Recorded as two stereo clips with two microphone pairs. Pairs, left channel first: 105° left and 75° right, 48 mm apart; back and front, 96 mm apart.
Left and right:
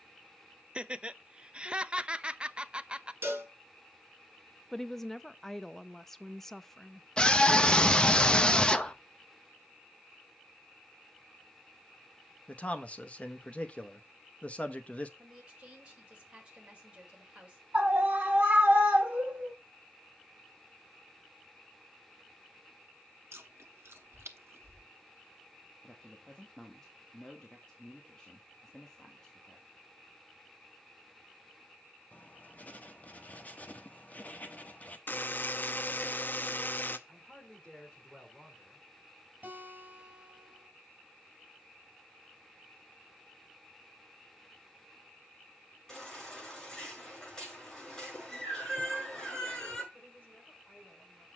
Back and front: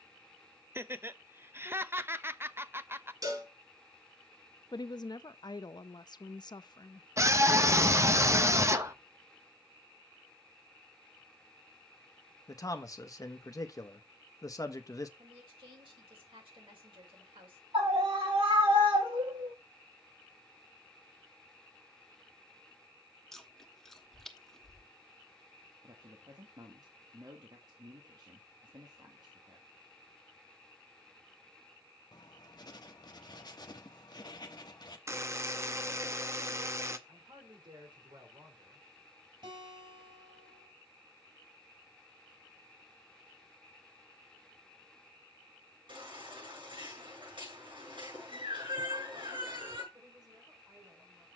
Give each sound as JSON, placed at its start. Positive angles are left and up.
{"t": 0.8, "sound": "laughter", "azimuth_deg": -45, "distance_m": 0.5}
{"t": 3.2, "sound": "a cowbell", "azimuth_deg": -50, "distance_m": 2.5}
{"t": 4.7, "sound": "a woman speaking", "azimuth_deg": -175, "distance_m": 0.6}
{"t": 7.2, "sound": "a scream", "azimuth_deg": 40, "distance_m": 1.0}
{"t": 12.5, "sound": "a man speaking", "azimuth_deg": 150, "distance_m": 1.0}
{"t": 15.2, "sound": "a woman speaking", "azimuth_deg": -15, "distance_m": 4.0}
{"t": 17.7, "sound": "a scream", "azimuth_deg": -20, "distance_m": 3.5}
{"t": 23.3, "sound": "chewing", "azimuth_deg": -95, "distance_m": 1.3}
{"t": 25.8, "sound": "a man speaking", "azimuth_deg": 25, "distance_m": 1.7}
{"t": 32.1, "sound": "writing", "azimuth_deg": 150, "distance_m": 1.1}
{"t": 35.1, "sound": "a buzzer", "azimuth_deg": 60, "distance_m": 0.7}
{"t": 37.1, "sound": "a man speaking", "azimuth_deg": 30, "distance_m": 3.0}
{"t": 39.4, "sound": "a guitar", "azimuth_deg": -30, "distance_m": 4.0}
{"t": 45.9, "sound": "a baby crying", "azimuth_deg": 25, "distance_m": 7.0}
{"t": 49.9, "sound": "a woman speaking", "azimuth_deg": 45, "distance_m": 4.0}